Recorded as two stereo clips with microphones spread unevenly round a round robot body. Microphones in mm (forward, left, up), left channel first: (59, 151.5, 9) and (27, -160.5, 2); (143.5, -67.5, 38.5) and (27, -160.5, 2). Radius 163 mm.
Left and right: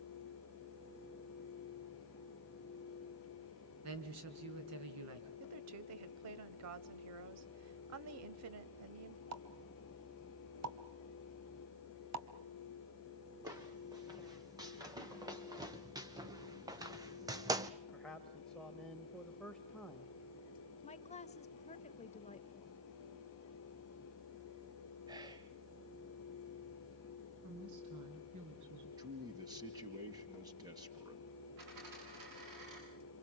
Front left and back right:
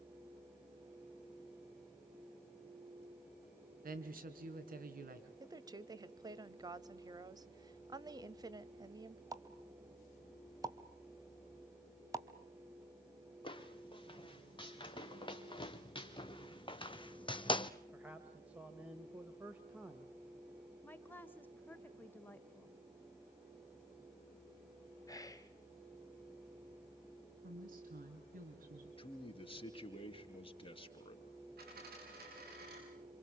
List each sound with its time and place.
3.8 s a man speaking: 140° right, 3.5 m
5.4 s a woman speaking: 100° right, 1.4 m
9.3 s a pop: 95° right, 2 m
13.4 s footsteps: 20° right, 5 m; by 17.7 s 15° right, 1.0 m
17.9 s a man speaking: 170° left, 1.4 m
20.8 s a woman speaking: 130° left, 0.9 m
25.1 s whispering: 30° right, 1.1 m
27.4 s a woman speaking: 135° right, 4.5 m
29.0 s a man speaking: 20° right, 4.5 m
31.6 s a dropped coin: 135° right, 9 m